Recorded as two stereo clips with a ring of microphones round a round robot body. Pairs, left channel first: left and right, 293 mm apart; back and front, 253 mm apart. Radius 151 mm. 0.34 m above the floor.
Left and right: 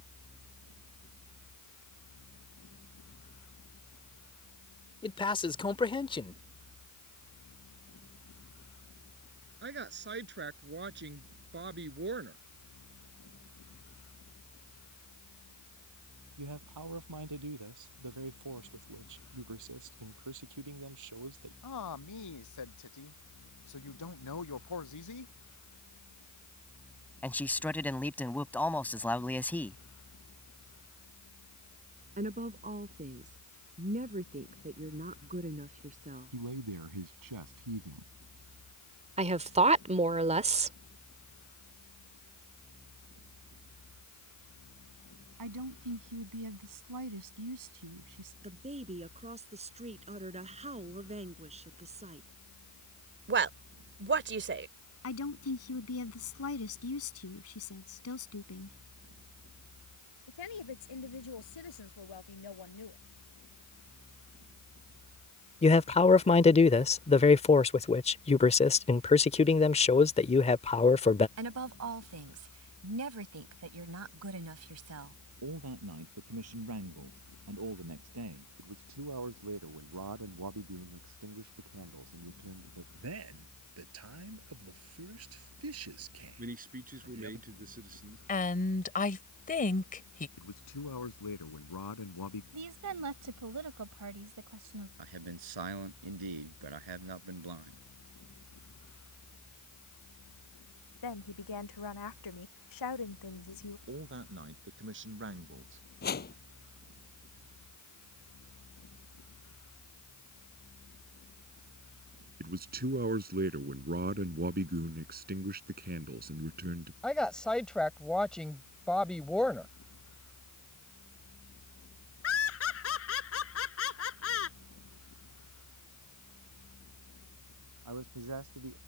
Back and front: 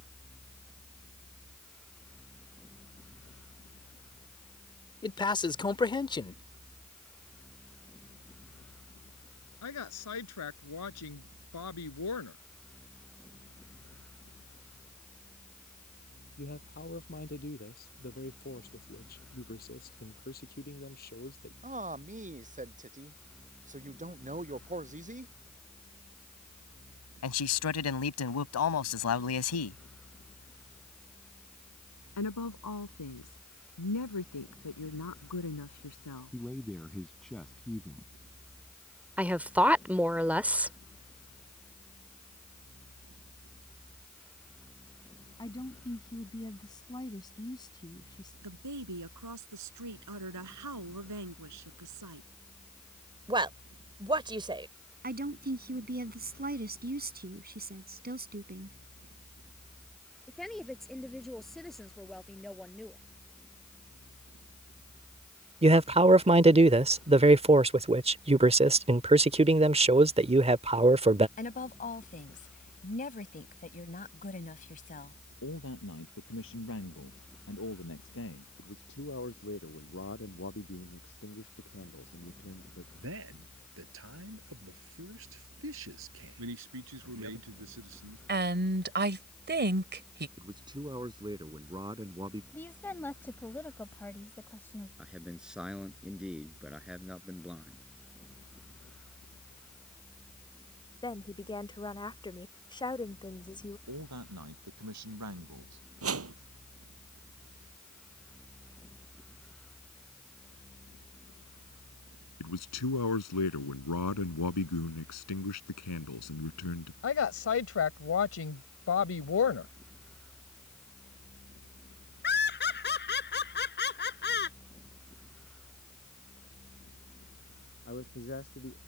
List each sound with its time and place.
5.0 s a man speaking: 135° left
9.6 s a woman speaking: 145° right
16.4 s a man speaking: 120° right
21.6 s a man speaking: 60° left
27.2 s a man speaking: 175° left
32.2 s a woman speaking: 155° right
36.3 s a man speaking: 90° right
39.2 s a woman speaking: 75° right
45.4 s a woman speaking: 105° right
48.4 s a woman speaking: 20° right
53.3 s a woman speaking: 65° right
55.0 s a woman speaking: 50° left
60.3 s a woman speaking: 90° left
65.6 s a man speaking: 40° left
71.4 s a woman speaking: 120° right
75.4 s a man speaking: 130° right
78.6 s a man speaking: 125° right
82.9 s a man speaking: 50° right
86.4 s a man speaking: 30° right
88.3 s a woman speaking: 35° left
90.4 s a man speaking: 75° left
92.5 s a woman speaking: 100° right
95.0 s a man speaking: 85° right
101.0 s a woman speaking: 105° left
103.9 s a man speaking: 40° right
106.0 s a whoosh: 30° left
112.4 s a man speaking: 150° right
117.0 s a woman speaking: 175° left
122.2 s laughter: 135° left
127.8 s a man speaking: 120° right